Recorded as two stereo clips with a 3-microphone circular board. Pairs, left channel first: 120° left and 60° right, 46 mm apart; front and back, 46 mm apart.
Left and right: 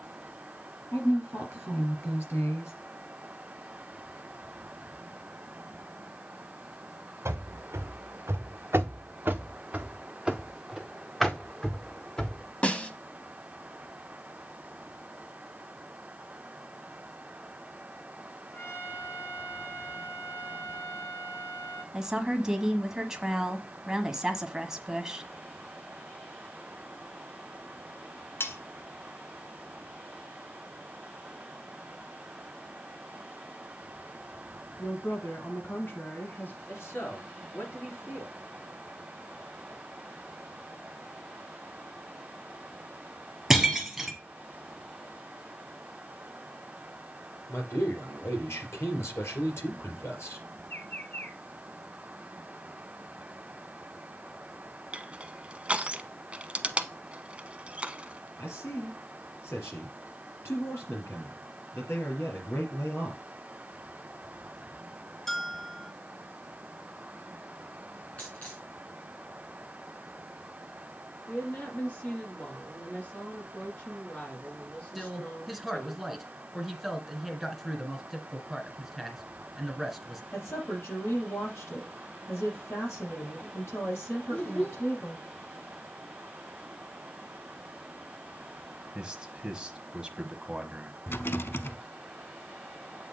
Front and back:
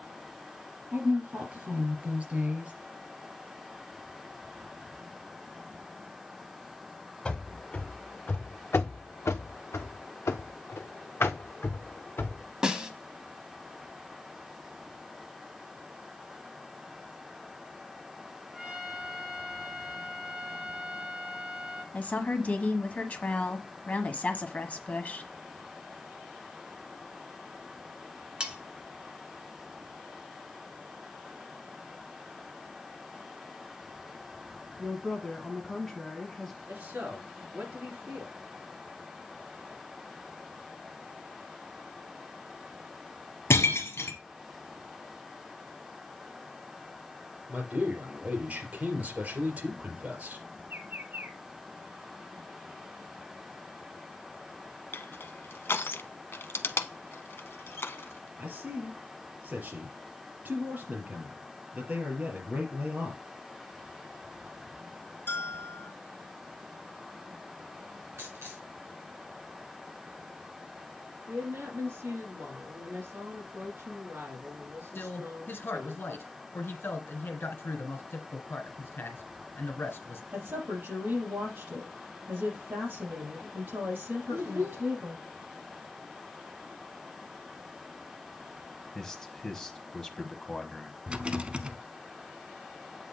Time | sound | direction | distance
0.9 | a woman speaking | 125° left | 3.5 m
7.2 | running footsteps | 65° right | 1.7 m
12.6 | a snare drum | 130° left | 1.1 m
18.5 | a trumpet | 110° left | 2.5 m
21.9 | a woman speaking | 5° left | 1.4 m
28.4 | cutlery clinking | 115° left | 1.3 m
34.8 | a woman speaking | 95° left | 1.9 m
36.7 | a man speaking | 135° left | 4 m
43.5 | breaking glass | 20° left | 1.8 m
47.5 | a man speaking | 130° left | 3.5 m
50.7 | a bird | 150° left | 1.3 m
54.9 | crushing | 5° right | 0.7 m
58.4 | a man speaking | 130° left | 4.5 m
65.3 | a bell | 35° left | 0.8 m
68.2 | a dropped coin | 175° left | 5.5 m
71.3 | a woman speaking | 165° left | 3 m
75.0 | a man speaking | 25° left | 2.0 m
80.3 | a woman speaking | 140° left | 6 m
84.3 | a child speaking | 170° left | 3.5 m
89.0 | a man speaking | 45° right | 1.1 m
91.1 | a rattle | 120° left | 0.6 m